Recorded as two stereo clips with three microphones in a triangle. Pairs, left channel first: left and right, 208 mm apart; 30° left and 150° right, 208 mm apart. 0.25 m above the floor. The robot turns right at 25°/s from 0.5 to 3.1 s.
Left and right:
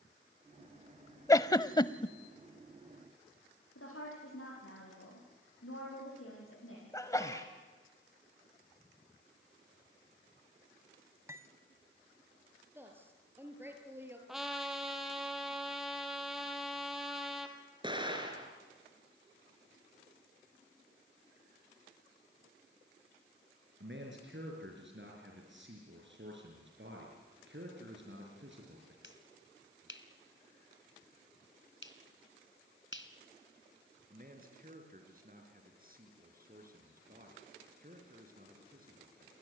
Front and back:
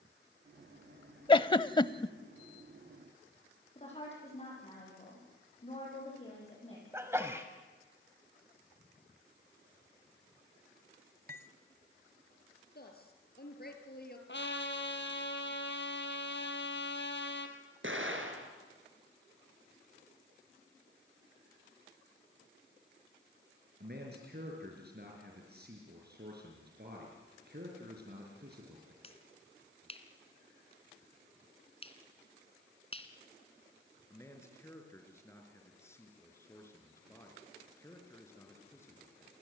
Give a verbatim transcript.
The heart is not malleable, nor will the feelings admit. Thus, ungratefully of A man's character does not have its seat or source in his body. Character is not a physical thing. A man's character does not have its seat or source in his body. Character is not a physical thing.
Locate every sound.
1.3 s a giggle: 45° left, 0.5 m; by 2.1 s 65° left, 0.5 m
3.8 s a woman speaking: 90° left, 8.5 m
6.9 s a sneeze: 145° left, 1.3 m
11.3 s cutlery clinking: 165° right, 1.1 m
12.8 s a woman speaking: 10° right, 4.5 m
14.3 s a trumpet: straight ahead, 1.9 m
17.8 s an explosion: 155° right, 3 m
23.8 s a man speaking: 115° right, 5 m
29.0 s a finger snap: 90° left, 1.8 m
34.1 s a man speaking: 45° right, 4.5 m